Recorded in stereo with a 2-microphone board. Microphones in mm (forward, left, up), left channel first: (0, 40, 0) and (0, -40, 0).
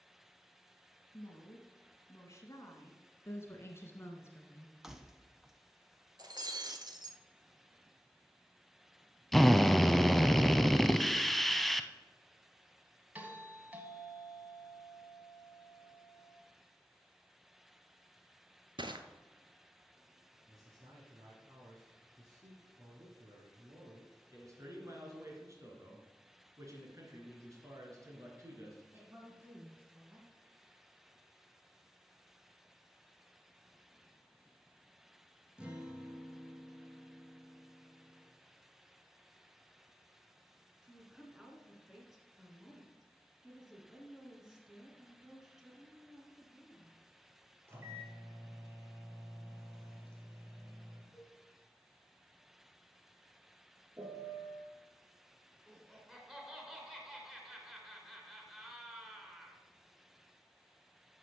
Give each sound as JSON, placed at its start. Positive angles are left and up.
{"t": 1.1, "sound": "a woman speaking", "side_deg": 40, "distance_m": 1.7}
{"t": 3.2, "sound": "a woman speaking", "side_deg": 35, "distance_m": 1.6}
{"t": 4.8, "sound": "keys jangling", "side_deg": -5, "distance_m": 0.8}
{"t": 6.2, "sound": "breaking glass", "side_deg": -60, "distance_m": 0.9}
{"t": 9.3, "sound": "a drill", "side_deg": 0, "distance_m": 0.5}
{"t": 13.2, "sound": "a doorbell", "side_deg": -20, "distance_m": 1.5}
{"t": 18.8, "sound": "crushing", "side_deg": -75, "distance_m": 0.7}
{"t": 20.5, "sound": "a man speaking", "side_deg": -45, "distance_m": 2.5}
{"t": 24.3, "sound": "a man speaking", "side_deg": -40, "distance_m": 3.0}
{"t": 28.9, "sound": "a woman speaking", "side_deg": -30, "distance_m": 1.9}
{"t": 35.6, "sound": "a guitar", "side_deg": -15, "distance_m": 1.4}
{"t": 40.8, "sound": "a woman speaking", "side_deg": -5, "distance_m": 2.0}
{"t": 47.7, "sound": "a microwave", "side_deg": -30, "distance_m": 2.5}
{"t": 51.1, "sound": "a cowbell", "side_deg": -5, "distance_m": 5.0}
{"t": 54.0, "sound": "a piano", "side_deg": -35, "distance_m": 2.5}
{"t": 55.7, "sound": "laughter", "side_deg": -10, "distance_m": 2.5}